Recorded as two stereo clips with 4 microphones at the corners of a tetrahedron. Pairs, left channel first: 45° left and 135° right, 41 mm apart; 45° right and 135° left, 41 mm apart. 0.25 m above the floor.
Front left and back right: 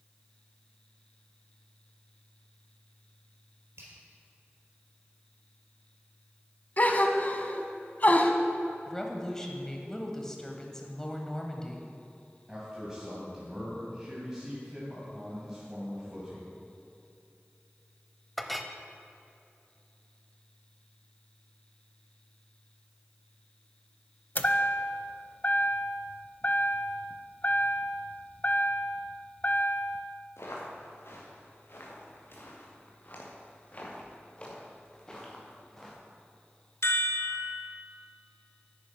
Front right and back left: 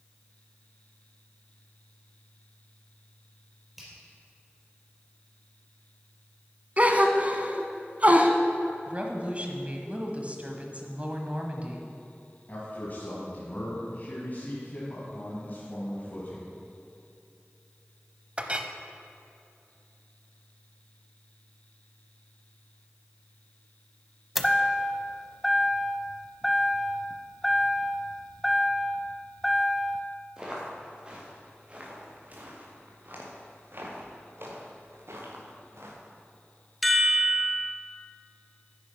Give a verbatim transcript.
The revolution made little disturbance in Lower Normandy. After some demur, she received him upon his former footing.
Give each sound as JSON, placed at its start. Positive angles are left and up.
{"t": 3.8, "sound": "a finger snap", "azimuth_deg": -140, "distance_m": 4.5}
{"t": 6.8, "sound": "a gasp", "azimuth_deg": 90, "distance_m": 0.9}
{"t": 8.9, "sound": "a woman speaking", "azimuth_deg": 115, "distance_m": 1.3}
{"t": 12.5, "sound": "a man speaking", "azimuth_deg": -65, "distance_m": 2.0}
{"t": 18.4, "sound": "a clink", "azimuth_deg": 130, "distance_m": 0.7}
{"t": 24.4, "sound": "a chime", "azimuth_deg": 50, "distance_m": 0.7}
{"t": 30.4, "sound": "footsteps", "azimuth_deg": 60, "distance_m": 3.5}
{"t": 36.8, "sound": "a chime", "azimuth_deg": 45, "distance_m": 0.8}